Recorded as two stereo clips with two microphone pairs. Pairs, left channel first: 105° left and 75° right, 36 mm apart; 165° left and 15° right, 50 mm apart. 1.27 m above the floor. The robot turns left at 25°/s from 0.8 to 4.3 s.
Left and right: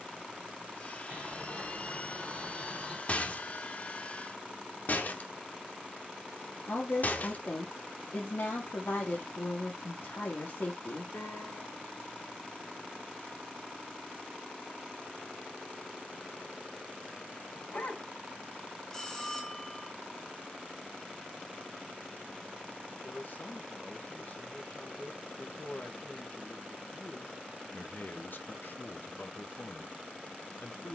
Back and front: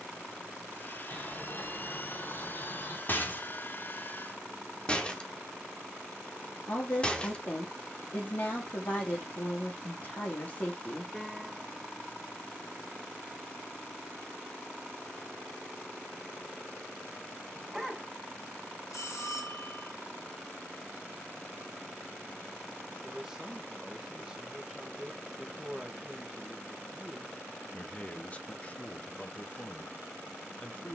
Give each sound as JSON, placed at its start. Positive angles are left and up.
{"t": 1.1, "sound": "a bird", "azimuth_deg": -130, "distance_m": 5.0}
{"t": 3.1, "sound": "a rattle", "azimuth_deg": 135, "distance_m": 1.1}
{"t": 6.7, "sound": "a woman speaking", "azimuth_deg": 120, "distance_m": 3.0}
{"t": 11.1, "sound": "a piano", "azimuth_deg": 95, "distance_m": 2.0}
{"t": 17.5, "sound": "a dog barking", "azimuth_deg": 80, "distance_m": 2.0}
{"t": 18.9, "sound": "a bell", "azimuth_deg": 175, "distance_m": 1.7}
{"t": 23.0, "sound": "a man speaking", "azimuth_deg": 65, "distance_m": 1.7}
{"t": 27.7, "sound": "a man speaking", "azimuth_deg": 105, "distance_m": 0.9}